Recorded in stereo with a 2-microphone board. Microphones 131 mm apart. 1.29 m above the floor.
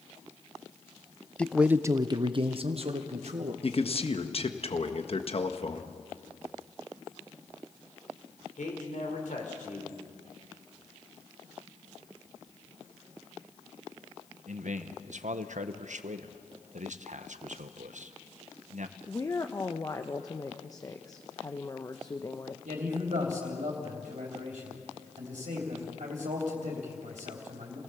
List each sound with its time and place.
1.4 s a man speaking: 10° left (ahead or behind), 0.5 m; by 3.5 s 55° right (ahead or behind), 1.7 m
3.6 s a man speaking: 50° left (ahead or behind), 1.3 m
8.6 s a man speaking: 80° left, 4 m
14.5 s a man speaking: 70° right (ahead or behind), 1.0 m
19.1 s a woman speaking: 30° left (ahead or behind), 0.8 m
22.6 s a man speaking: 70° right (ahead or behind), 3 m